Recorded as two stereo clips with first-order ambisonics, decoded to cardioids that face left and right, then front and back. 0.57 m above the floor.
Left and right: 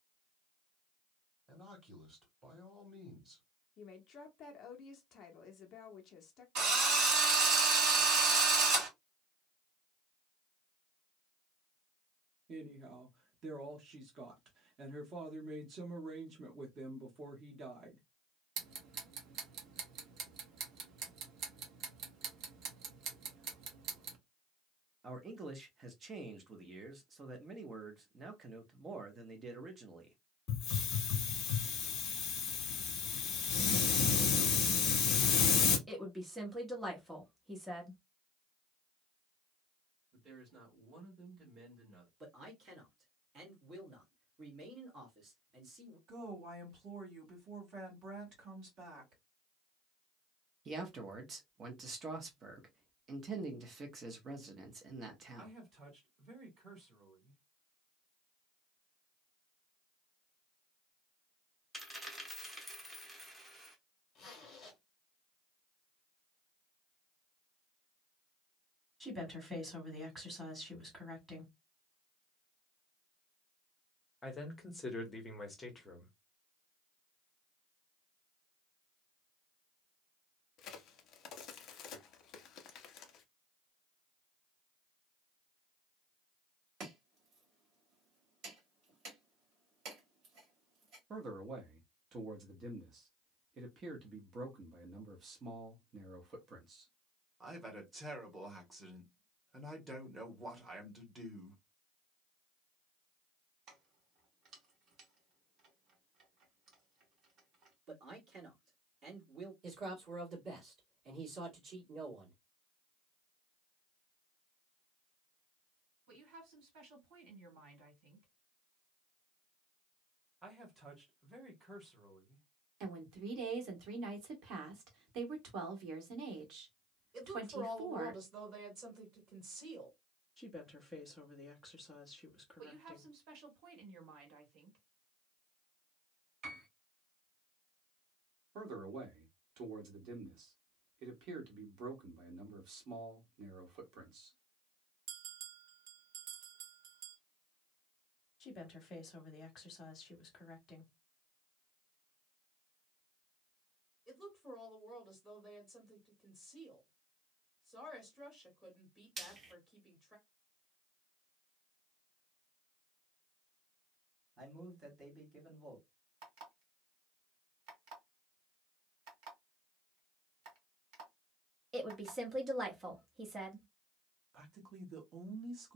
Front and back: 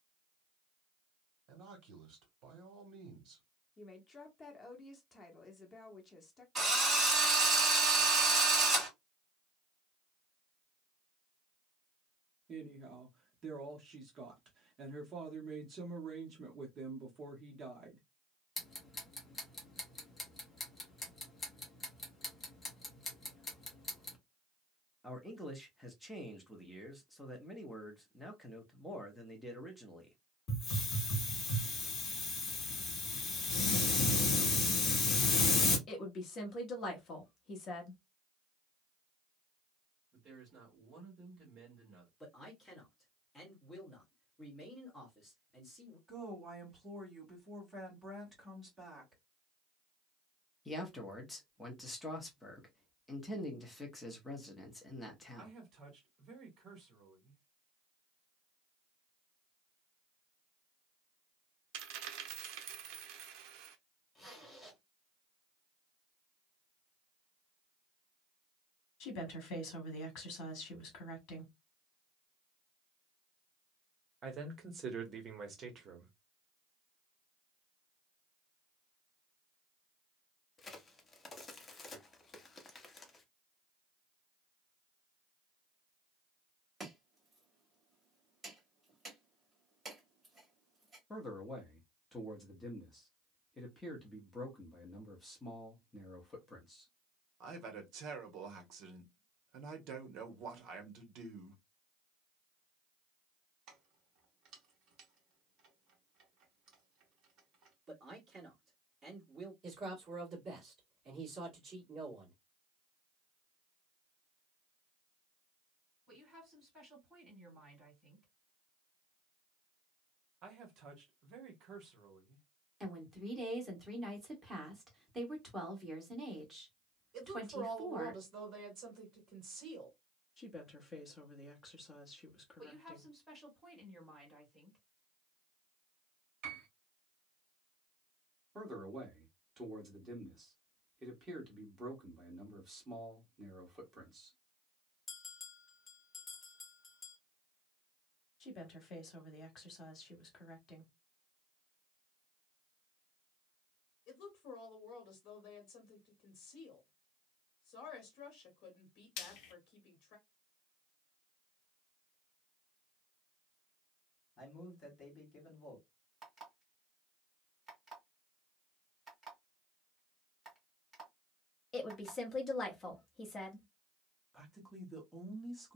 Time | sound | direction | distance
1.5 | a man speaking | 150° right | 1.7 m
3.8 | a woman speaking | 55° left | 0.7 m
6.5 | a drill | 105° right | 2 m
12.5 | a woman speaking | 135° right | 0.8 m
18.6 | ticking | 70° right | 0.7 m
25.0 | a man speaking | 75° right | 0.6 m
30.5 | a hiss | 55° left | 0.8 m
35.9 | a woman speaking | 10° right | 0.7 m
40.1 | a man speaking | 145° right | 1.4 m
42.2 | a man speaking | 65° right | 1.3 m
46.1 | a woman speaking | 95° right | 1.7 m
50.6 | a man speaking | 75° right | 0.7 m
55.4 | a man speaking | 135° right | 1.7 m
61.7 | a dropped coin | 175° right | 0.6 m
64.2 | a zipper | 80° left | 1.2 m
69.0 | a woman speaking | 10° right | 1.4 m
74.2 | a man speaking | 155° left | 0.8 m
80.6 | a crack | 65° left | 0.5 m
86.8 | chopping | 100° right | 1.7 m
91.1 | a man speaking | 60° right | 0.7 m
97.4 | a man speaking | 160° right | 0.9 m
103.7 | keys jangling | 135° right | 1.1 m
107.9 | a man speaking | 125° right | 1.4 m
109.6 | a man speaking | 125° right | 1.6 m
116.1 | a woman speaking | 105° right | 1.8 m
120.4 | a man speaking | 170° right | 1.0 m
122.8 | a woman speaking | 105° right | 1.3 m
127.1 | a woman speaking | 140° right | 1.7 m
130.4 | a woman speaking | 25° right | 0.8 m
132.6 | a woman speaking | 95° right | 1.3 m
136.4 | a piano | 140° right | 1.4 m
138.6 | a man speaking | 110° right | 1.2 m
145.1 | a bell | 70° right | 0.5 m
148.4 | a woman speaking | 45° left | 1.0 m
154.1 | a woman speaking | 10° right | 1.1 m
159.2 | frying | 20° right | 0.5 m
164.4 | a man speaking | 35° right | 1.4 m
166.2 | an alarm clock | 105° right | 1.7 m
171.7 | a woman speaking | 40° right | 0.8 m
174.3 | a woman speaking | 90° right | 0.7 m